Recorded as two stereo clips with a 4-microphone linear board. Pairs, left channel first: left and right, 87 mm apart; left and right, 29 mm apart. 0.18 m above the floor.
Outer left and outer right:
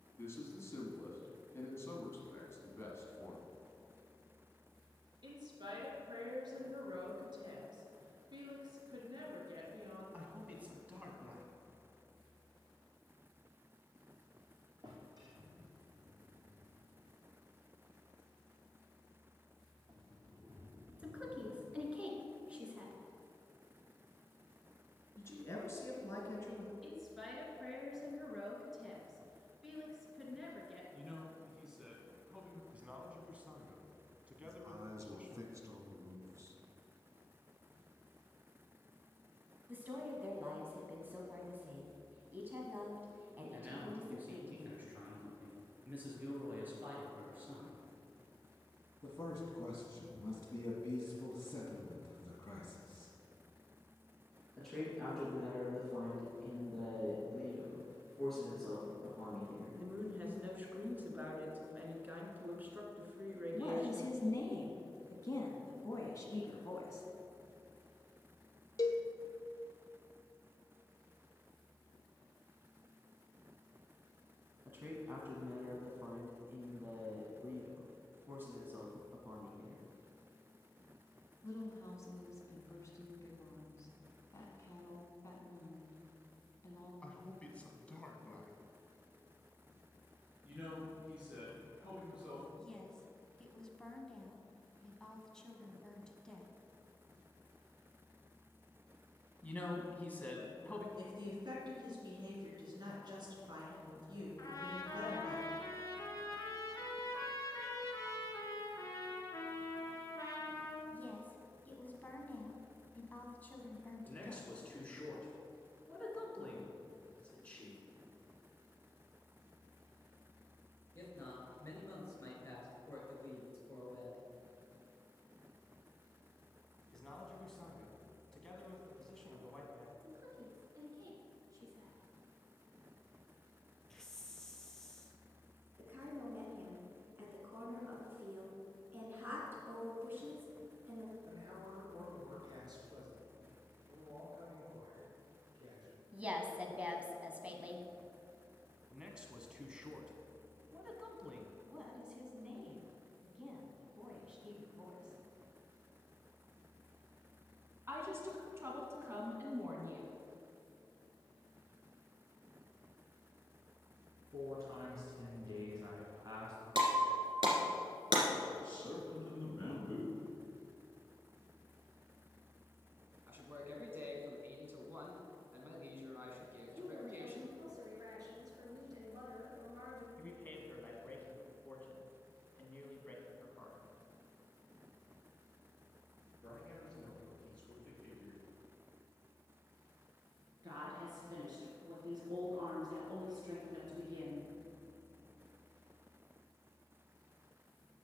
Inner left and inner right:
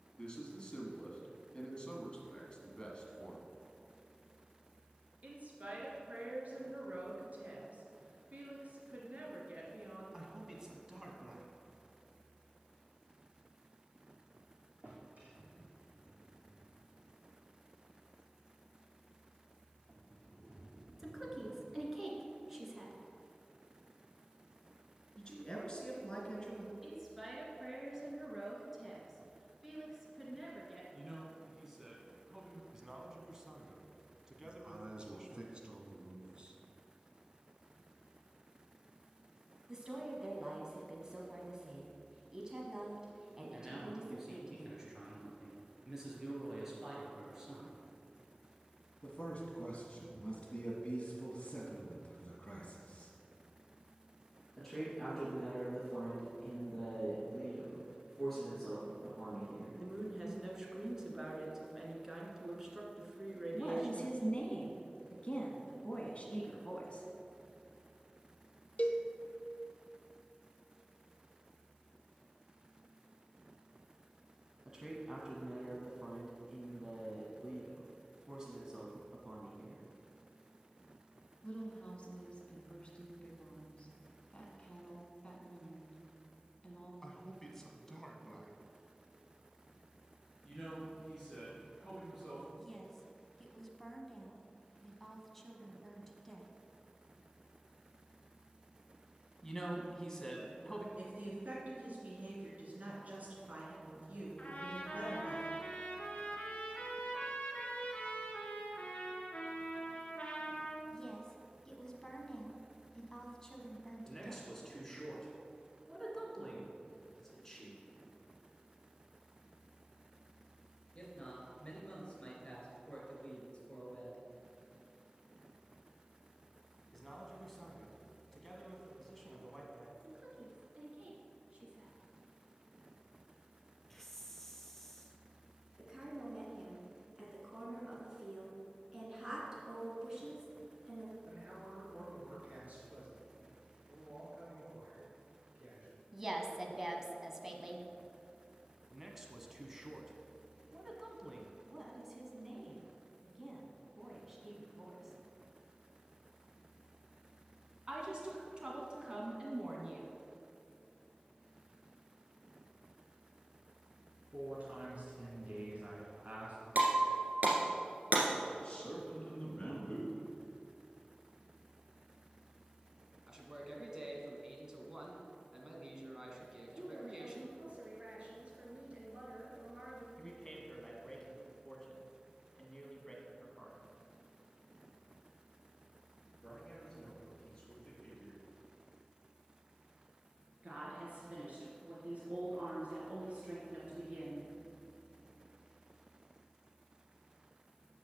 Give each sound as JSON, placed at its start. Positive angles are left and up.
{"t": 0.2, "sound": "a man speaking", "side_deg": 30, "distance_m": 1.6}
{"t": 5.2, "sound": "a woman speaking", "side_deg": -55, "distance_m": 2.0}
{"t": 10.1, "sound": "a man speaking", "side_deg": -15, "distance_m": 1.5}
{"t": 14.8, "sound": "a drawer", "side_deg": -55, "distance_m": 3.0}
{"t": 21.0, "sound": "a woman speaking", "side_deg": -10, "distance_m": 1.9}
{"t": 25.2, "sound": "a man speaking", "side_deg": 30, "distance_m": 2.5}
{"t": 26.8, "sound": "a woman speaking", "side_deg": -5, "distance_m": 2.0}
{"t": 30.9, "sound": "a man speaking", "side_deg": -5, "distance_m": 1.7}
{"t": 32.7, "sound": "a man speaking", "side_deg": -15, "distance_m": 1.3}
{"t": 34.4, "sound": "a man speaking", "side_deg": -35, "distance_m": 1.4}
{"t": 39.7, "sound": "a woman speaking", "side_deg": -20, "distance_m": 1.0}
{"t": 43.5, "sound": "a man speaking", "side_deg": -20, "distance_m": 3.0}
{"t": 49.0, "sound": "a man speaking", "side_deg": 35, "distance_m": 1.5}
{"t": 54.6, "sound": "a man speaking", "side_deg": 5, "distance_m": 3.0}
{"t": 59.8, "sound": "a woman speaking", "side_deg": -20, "distance_m": 2.0}
{"t": 63.5, "sound": "a woman speaking", "side_deg": 40, "distance_m": 1.5}
{"t": 68.8, "sound": "a cowbell", "side_deg": 45, "distance_m": 0.9}
{"t": 74.7, "sound": "a man speaking", "side_deg": -25, "distance_m": 1.2}
{"t": 81.4, "sound": "a woman speaking", "side_deg": 35, "distance_m": 1.6}
{"t": 87.0, "sound": "a man speaking", "side_deg": 15, "distance_m": 1.3}
{"t": 90.4, "sound": "a man speaking", "side_deg": -10, "distance_m": 3.0}
{"t": 92.6, "sound": "a woman speaking", "side_deg": 10, "distance_m": 1.0}
{"t": 99.4, "sound": "a man speaking", "side_deg": 20, "distance_m": 1.5}
{"t": 101.0, "sound": "a woman speaking", "side_deg": -55, "distance_m": 2.5}
{"t": 104.4, "sound": "a trumpet", "side_deg": 40, "distance_m": 1.8}
{"t": 110.9, "sound": "a woman speaking", "side_deg": 20, "distance_m": 1.2}
{"t": 114.0, "sound": "a man speaking", "side_deg": 15, "distance_m": 2.5}
{"t": 121.0, "sound": "a man speaking", "side_deg": 30, "distance_m": 3.5}
{"t": 126.9, "sound": "a man speaking", "side_deg": 5, "distance_m": 1.6}
{"t": 130.0, "sound": "a woman speaking", "side_deg": -40, "distance_m": 2.0}
{"t": 133.9, "sound": "a hiss", "side_deg": 10, "distance_m": 1.0}
{"t": 135.8, "sound": "a woman speaking", "side_deg": -20, "distance_m": 2.5}
{"t": 141.2, "sound": "a man speaking", "side_deg": -55, "distance_m": 3.5}
{"t": 146.1, "sound": "a woman speaking", "side_deg": -15, "distance_m": 1.0}
{"t": 148.9, "sound": "a man speaking", "side_deg": -10, "distance_m": 1.1}
{"t": 151.7, "sound": "a woman speaking", "side_deg": -10, "distance_m": 1.5}
{"t": 157.9, "sound": "a woman speaking", "side_deg": -30, "distance_m": 1.9}
{"t": 164.3, "sound": "a man speaking", "side_deg": -40, "distance_m": 2.0}
{"t": 166.8, "sound": "breaking glass", "side_deg": -65, "distance_m": 1.9}
{"t": 168.6, "sound": "a man speaking", "side_deg": 25, "distance_m": 1.9}
{"t": 173.3, "sound": "a man speaking", "side_deg": -25, "distance_m": 1.7}
{"t": 176.7, "sound": "a woman speaking", "side_deg": -45, "distance_m": 3.0}
{"t": 180.2, "sound": "a man speaking", "side_deg": 20, "distance_m": 1.5}
{"t": 186.4, "sound": "a man speaking", "side_deg": 15, "distance_m": 3.0}
{"t": 190.6, "sound": "a woman speaking", "side_deg": -50, "distance_m": 3.0}